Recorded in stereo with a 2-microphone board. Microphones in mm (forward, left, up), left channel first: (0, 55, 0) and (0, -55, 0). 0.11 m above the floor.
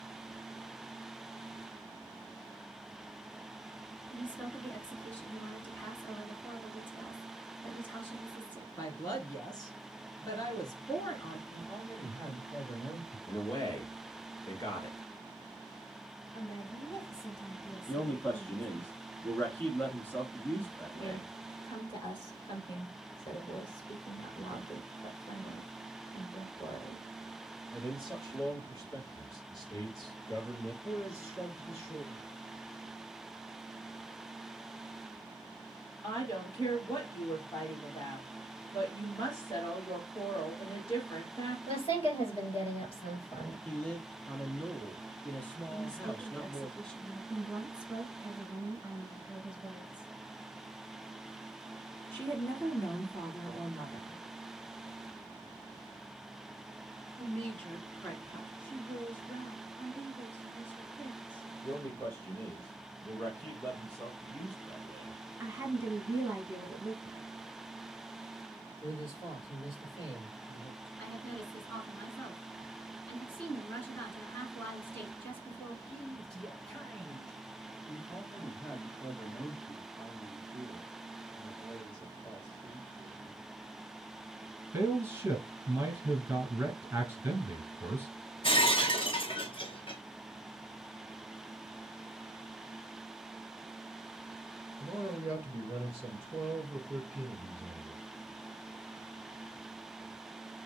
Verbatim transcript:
He spoke of the execution he wanted to pass over the horrible details, but Natasha insisted. By blood, yes, but I was born on. I already had better known. In a way, they got it. A magnificent idea. The only question is, will Rakib let himself be used that way? Come to us, something, said a voice speaking out loudly, but firmly, and therefore. And in such long perspectives, the states, government, who is stumped the shore. I don't care what you are fighting about, but you must settle your quarrel in a different fashion. Masenga has been getting up some fun. He lived on a knoll in a small house, not more. In bright sweat as a running arm heard his words. She had never known father or mother. A major credit. She was right. I think those are her kids. The only question is, will Rakib let himself be used that way? I hadn't any real idea what it looked like. It was his fault. He missed the fame. I had noticed this often myself, and had seen him rush about in a half-wild state just before he was yet trained. We often had other known to find the freedom and the ways of false food. Bale's ship might have got wrecked accidentally, of course. Tomorrow we ought to be running some twelve or thirteen of these.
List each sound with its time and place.
4.1 s a woman speaking: 15° left (ahead or behind), 1.5 m
8.8 s a woman speaking: 35° left (ahead or behind), 1.4 m
11.5 s a man speaking: 40° left (ahead or behind), 2.5 m
13.3 s a man speaking: 40° left (ahead or behind), 1.5 m
16.3 s a woman speaking: 45° left (ahead or behind), 2.5 m
17.9 s a man speaking: 20° left (ahead or behind), 1.2 m
21.0 s a woman speaking: 50° left (ahead or behind), 1.9 m
27.7 s a man speaking: 35° left (ahead or behind), 2 m
30.8 s a man speaking: 30° left (ahead or behind), 1.4 m
36.0 s a woman speaking: 35° left (ahead or behind), 2 m
41.7 s a woman speaking: 55° left (ahead or behind), 2 m
43.6 s a man speaking: 15° left (ahead or behind), 1.4 m
45.7 s a woman speaking: 10° left (ahead or behind), 1.4 m
47.3 s a woman speaking: 10° right (ahead or behind), 1.5 m
52.1 s a woman speaking: 15° left (ahead or behind), 1.8 m
57.2 s a woman speaking: 15° left (ahead or behind), 1.5 m
58.6 s a woman speaking: 15° left (ahead or behind), 1.5 m
61.6 s a man speaking: 10° left (ahead or behind), 1.9 m
65.4 s a woman speaking: 20° right (ahead or behind), 1.5 m
68.8 s a man speaking: 45° left (ahead or behind), 2 m
71.0 s a woman speaking: 20° left (ahead or behind), 1.7 m
75.9 s a man speaking: 5° left (ahead or behind), 2 m
77.9 s a man speaking: 10° left (ahead or behind), 1.6 m
84.7 s a man speaking: 20° right (ahead or behind), 1.5 m
88.4 s breaking glass: 55° left (ahead or behind), 0.7 m
94.8 s a man speaking: 10° right (ahead or behind), 2 m